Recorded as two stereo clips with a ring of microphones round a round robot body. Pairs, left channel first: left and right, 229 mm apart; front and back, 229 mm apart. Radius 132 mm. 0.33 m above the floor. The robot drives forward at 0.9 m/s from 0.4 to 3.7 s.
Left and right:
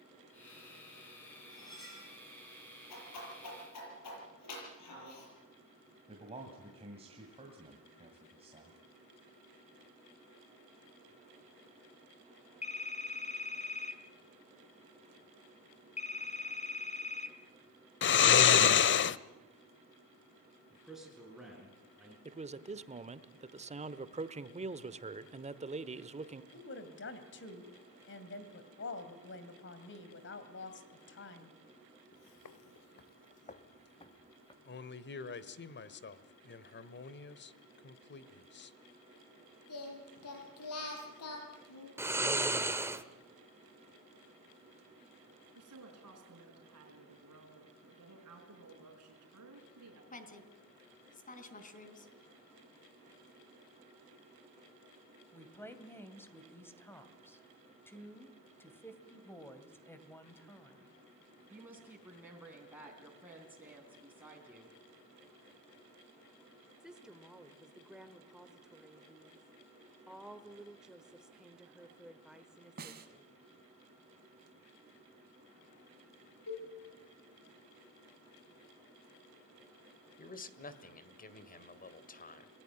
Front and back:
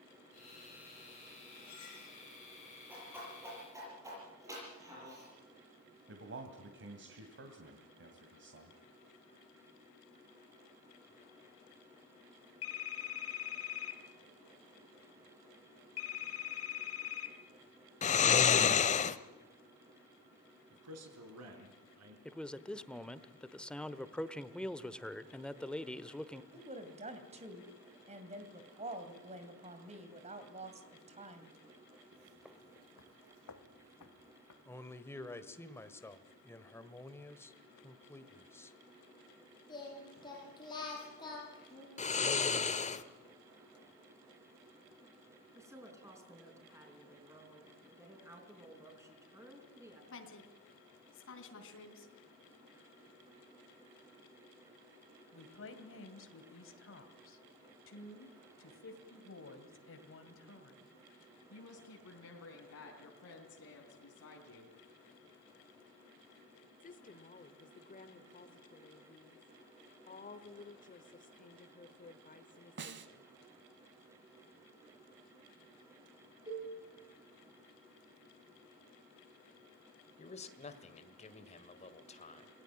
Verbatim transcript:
They belong to the king's chief herdsman, answered his son. Christopher Wren. It was at this moment that the sound of approaching wheels was heard, and that the ladies, looking... He would have done it too, and then put all the blame upon me without loss of time. Only here I see myself in harmonious completeness. Priscilla tossed the note to Patty and Rowan. Getting out the roll-up, she turned to the other. Twenty. Spanish mushrooms. We played games with these tops. Two to fifty boys at one time. You must keep remembering that your friend stands beside you. Sister Molly was the grand repository of these. All the little Josephs came to her for advice and assistance. We risk nothing in giving him a little time.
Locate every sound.
1.5 s cutlery clinking: 20° left, 8 m
2.9 s a whoosh: 95° left, 7.5 m; by 5.3 s 100° left, 7.5 m
6.1 s a man speaking: 155° right, 2.5 m
12.6 s a phone ringing: 30° left, 3 m
18.0 s snoring: 60° left, 0.8 m
20.7 s a man speaking: straight behind, 4.5 m
22.2 s a man speaking: 85° right, 1.0 m
26.5 s a woman speaking: 120° left, 2.5 m
32.1 s footsteps: 140° left, 0.7 m; by 34.5 s 20° left, 3 m
34.6 s a man speaking: 75° left, 1.3 m
39.7 s singing: 75° left, 5.5 m
42.0 s snoring: 20° right, 1.5 m
45.5 s a woman speaking: 105° right, 4.5 m
50.1 s a woman speaking: 35° left, 3.5 m
55.3 s a woman speaking: 10° left, 2.5 m
61.5 s a woman speaking: 10° right, 3 m
66.8 s a woman speaking: 5° right, 1.3 m
72.8 s a snare drum: 140° right, 1.3 m
76.5 s a cowbell: 110° left, 8.5 m
80.2 s a man speaking: 55° left, 1.9 m